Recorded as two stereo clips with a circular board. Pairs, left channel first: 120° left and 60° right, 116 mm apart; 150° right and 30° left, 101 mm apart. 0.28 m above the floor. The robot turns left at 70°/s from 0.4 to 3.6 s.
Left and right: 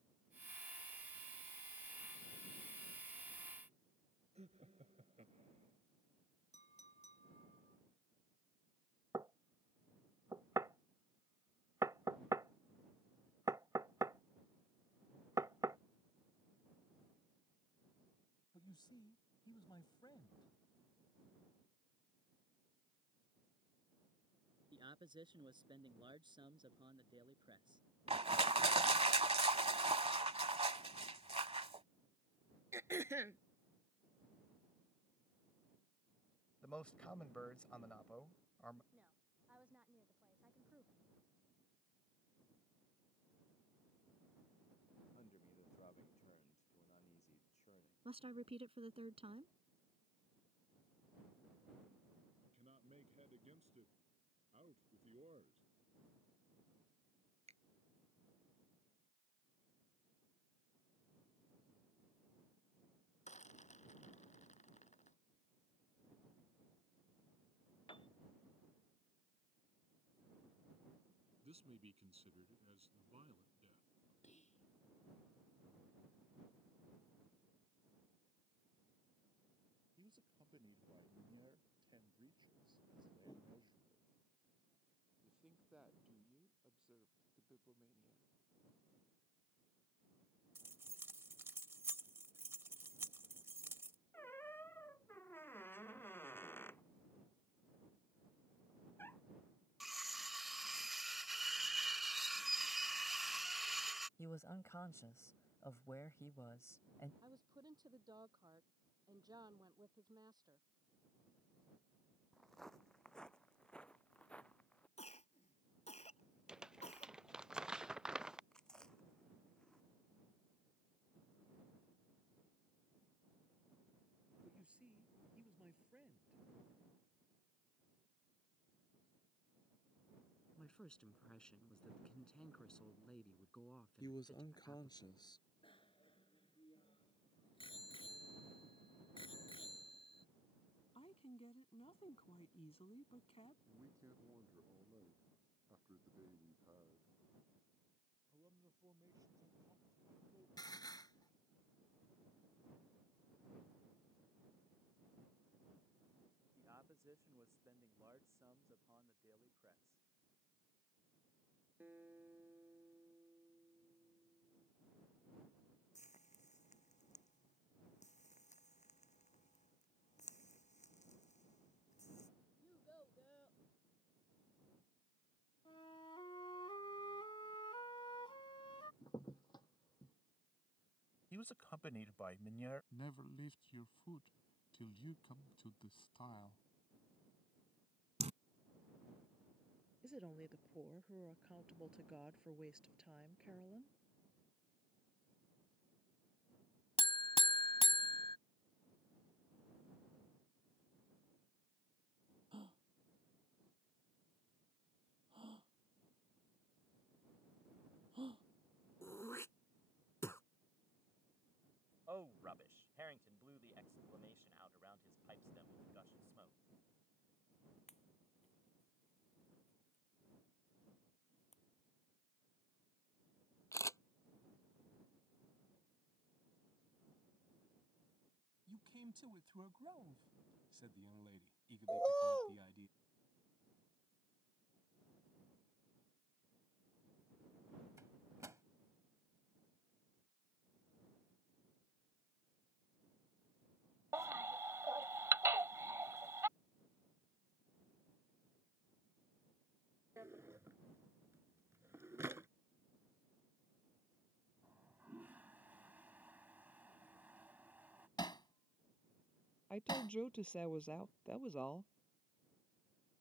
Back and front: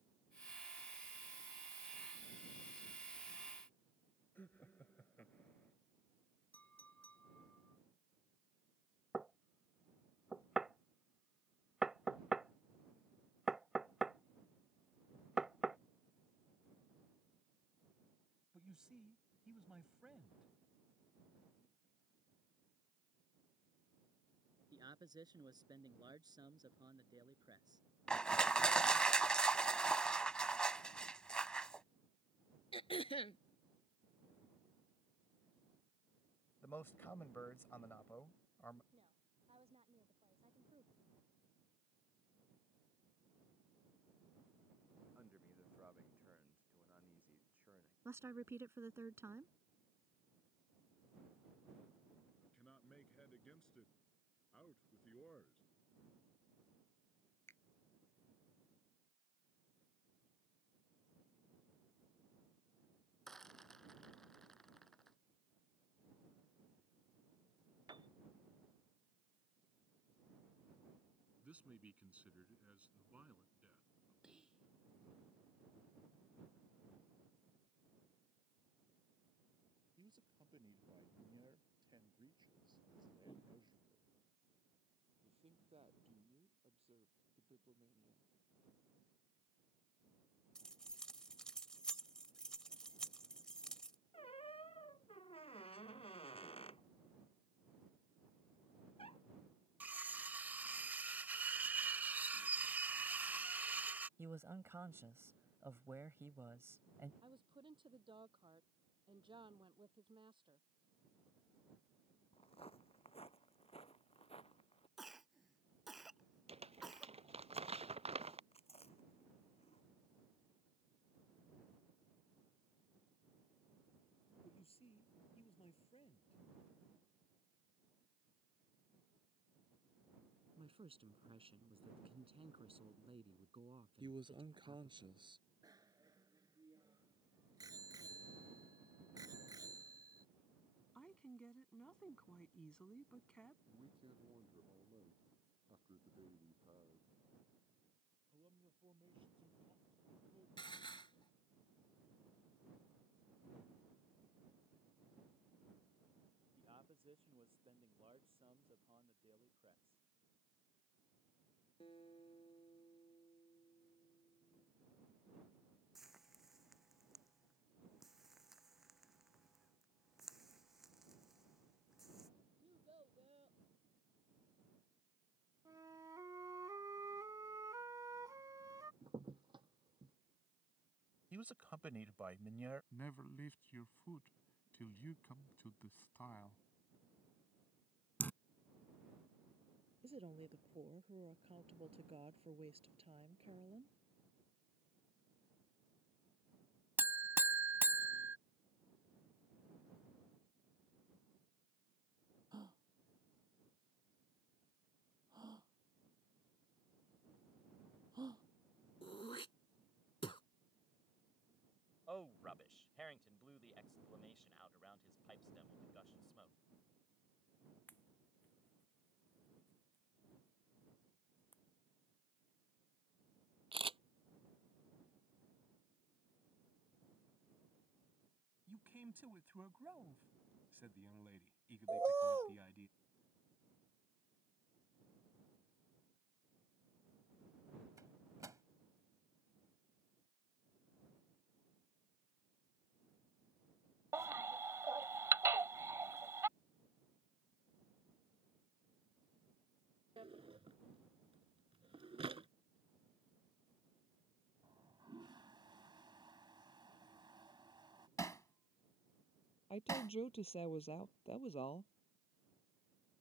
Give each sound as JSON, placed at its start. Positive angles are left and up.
{"t": 4.3, "sound": "laughter", "azimuth_deg": -80}
{"t": 6.5, "sound": "a clink", "azimuth_deg": 135}
{"t": 9.1, "sound": "knocking", "azimuth_deg": -50}
{"t": 18.5, "sound": "a man speaking", "azimuth_deg": 110}
{"t": 24.7, "sound": "a man speaking", "azimuth_deg": -15}
{"t": 28.1, "sound": "crushing", "azimuth_deg": -70}
{"t": 32.7, "sound": "throat clearing", "azimuth_deg": -125}
{"t": 36.6, "sound": "a man speaking", "azimuth_deg": -175}
{"t": 38.9, "sound": "a woman speaking", "azimuth_deg": 20}
{"t": 45.1, "sound": "a man speaking", "azimuth_deg": 105}
{"t": 48.0, "sound": "a woman speaking", "azimuth_deg": -35}
{"t": 52.4, "sound": "a man speaking", "azimuth_deg": -65}
{"t": 57.5, "sound": "a finger snap", "azimuth_deg": -85}
{"t": 63.3, "sound": "a rattle", "azimuth_deg": 125}
{"t": 67.9, "sound": "a piano", "azimuth_deg": 75}
{"t": 71.4, "sound": "a man speaking", "azimuth_deg": -45}
{"t": 74.2, "sound": "whispering", "azimuth_deg": 115}
{"t": 80.0, "sound": "a man speaking", "azimuth_deg": -10}
{"t": 83.2, "sound": "a whoosh", "azimuth_deg": 175}
{"t": 85.2, "sound": "a woman speaking", "azimuth_deg": 25}
{"t": 90.5, "sound": "keys jangling", "azimuth_deg": -80}
{"t": 94.1, "sound": "a squeak", "azimuth_deg": -170}
{"t": 99.8, "sound": "cutlery clinking", "azimuth_deg": 25}
{"t": 104.2, "sound": "a man speaking", "azimuth_deg": 75}
{"t": 107.2, "sound": "a woman speaking", "azimuth_deg": -5}
{"t": 112.3, "sound": "footsteps", "azimuth_deg": -150}
{"t": 115.0, "sound": "a cough", "azimuth_deg": 120}
{"t": 116.5, "sound": "crumpling", "azimuth_deg": 25}
{"t": 118.5, "sound": "chewing", "azimuth_deg": -155}
{"t": 124.4, "sound": "a man speaking", "azimuth_deg": -140}
{"t": 130.6, "sound": "a woman speaking", "azimuth_deg": 35}
{"t": 134.0, "sound": "a man speaking", "azimuth_deg": 65}
{"t": 135.6, "sound": "a bicycle bell", "azimuth_deg": 80}
{"t": 140.9, "sound": "a woman speaking", "azimuth_deg": 130}
{"t": 143.7, "sound": "a man speaking", "azimuth_deg": 0}
{"t": 148.3, "sound": "a man speaking", "azimuth_deg": 0}
{"t": 150.6, "sound": "dishes clattering", "azimuth_deg": 175}
{"t": 156.6, "sound": "a man speaking", "azimuth_deg": 5}
{"t": 161.8, "sound": "a guitar", "azimuth_deg": -135}
{"t": 165.9, "sound": "frying", "azimuth_deg": 115}
{"t": 172.6, "sound": "a child speaking", "azimuth_deg": 40}
{"t": 175.7, "sound": "a flute", "azimuth_deg": 80}
{"t": 179.0, "sound": "a crack", "azimuth_deg": 70}
{"t": 181.3, "sound": "a man speaking", "azimuth_deg": 75}
{"t": 182.9, "sound": "a man speaking", "azimuth_deg": 145}
{"t": 188.2, "sound": "dripping", "azimuth_deg": -80}
{"t": 190.0, "sound": "a woman speaking", "azimuth_deg": 25}
{"t": 197.0, "sound": "a buzzer", "azimuth_deg": 95}
{"t": 202.5, "sound": "a gasp", "azimuth_deg": -20}
{"t": 209.0, "sound": "throat clearing", "azimuth_deg": -175}
{"t": 212.1, "sound": "a man speaking", "azimuth_deg": -65}
{"t": 217.9, "sound": "a pop", "azimuth_deg": 140}
{"t": 223.7, "sound": "a camera shutter", "azimuth_deg": 55}
{"t": 228.7, "sound": "a man speaking", "azimuth_deg": -35}
{"t": 231.9, "sound": "a bird", "azimuth_deg": 50}
{"t": 238.0, "sound": "a microwave", "azimuth_deg": -10}
{"t": 244.1, "sound": "a baby crying", "azimuth_deg": -10}
{"t": 250.2, "sound": "a drawer", "azimuth_deg": 5}
{"t": 254.6, "sound": "a toilet flushing", "azimuth_deg": 10}
{"t": 258.2, "sound": "hammering", "azimuth_deg": 160}
{"t": 259.7, "sound": "a woman speaking", "azimuth_deg": -160}